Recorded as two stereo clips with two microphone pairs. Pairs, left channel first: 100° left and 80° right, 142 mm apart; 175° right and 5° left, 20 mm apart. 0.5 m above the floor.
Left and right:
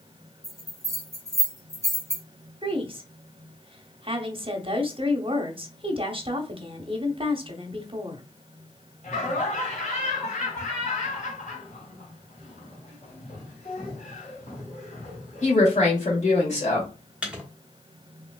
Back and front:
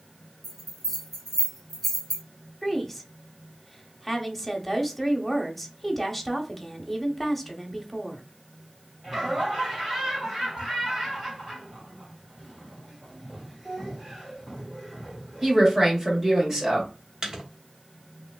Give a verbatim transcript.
Freeze! Having said those three words, he dashed off again, even faster than before. He refrained from doing so.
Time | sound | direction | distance
0.4 | a bell | 85° left | 1.9 m
2.6 | a woman speaking | 100° right | 0.8 m
9.0 | laughter | 70° left | 2.5 m
15.4 | a woman speaking | 80° left | 1.6 m
17.2 | a microwave | 5° right | 1.1 m